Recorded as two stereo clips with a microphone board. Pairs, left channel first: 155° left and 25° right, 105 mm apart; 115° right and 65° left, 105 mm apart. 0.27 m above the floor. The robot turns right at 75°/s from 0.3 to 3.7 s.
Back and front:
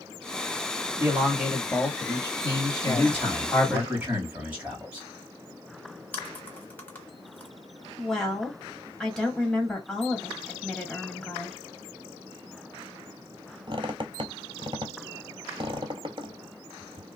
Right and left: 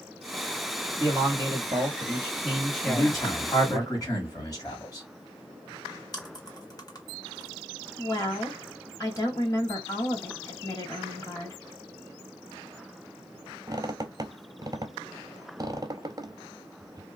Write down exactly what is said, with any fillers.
The elongated bulk of each king should every time harbor. Mark returned from his travels. Well, I don't remember all of it, admitted Ermengarde.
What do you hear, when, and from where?
1.0 s a man speaking: 35° left, 1.0 m; by 3.9 s 120° right, 1.0 m
2.9 s a man speaking: 155° right, 1.7 m; by 5.1 s 90° right, 1.7 m
6.1 s chewing: 135° right, 1.0 m
8.0 s a woman speaking: 120° right, 1.2 m
13.7 s a squeak: 15° left, 0.6 m